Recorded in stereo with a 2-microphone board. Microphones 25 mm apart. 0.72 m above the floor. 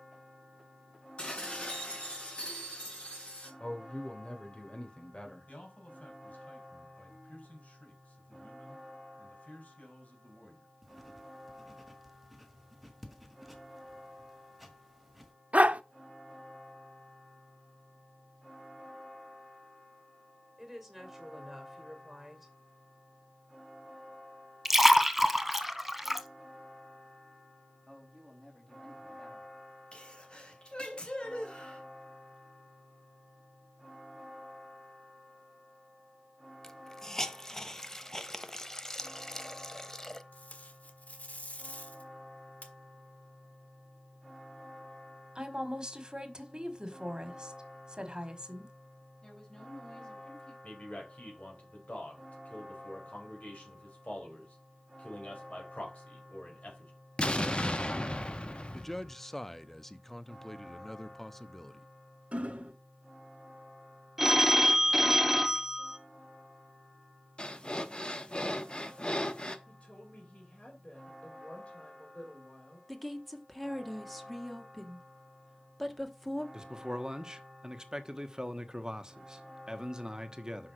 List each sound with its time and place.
1.2 s dishes clattering: 50° left (ahead or behind), 4.5 m
3.6 s a man speaking: 50° left (ahead or behind), 2.5 m
5.5 s a man speaking: 80° left, 4.5 m
10.8 s writing: centre (ahead or behind), 1.5 m
15.5 s a dog barking: 65° right (ahead or behind), 0.5 m
20.6 s a woman speaking: centre (ahead or behind), 2.5 m
24.6 s a splash: 5° right (ahead or behind), 0.9 m
27.9 s a man speaking: 30° left (ahead or behind), 4.5 m
29.9 s a sneeze: 40° left (ahead or behind), 3 m
36.6 s a hiss: 20° left (ahead or behind), 0.8 m
40.3 s tape being pulled: 75° left (ahead or behind), 1.4 m
45.4 s a woman speaking: 35° right (ahead or behind), 1.9 m
49.2 s a woman speaking: 35° left (ahead or behind), 5 m
50.6 s a man speaking: 65° left (ahead or behind), 4.5 m
57.2 s an explosion: 40° left (ahead or behind), 1.1 m
58.7 s a man speaking: 10° left (ahead or behind), 0.7 m
62.3 s hammering: 60° right (ahead or behind), 1.2 m
64.2 s a phone ringing: 10° right (ahead or behind), 0.9 m
67.4 s breathing: 40° left (ahead or behind), 1.0 m
69.7 s a woman speaking: 55° left (ahead or behind), 3.5 m
72.9 s a woman speaking: 5° left (ahead or behind), 1.6 m
76.5 s a man speaking: 30° right (ahead or behind), 1.1 m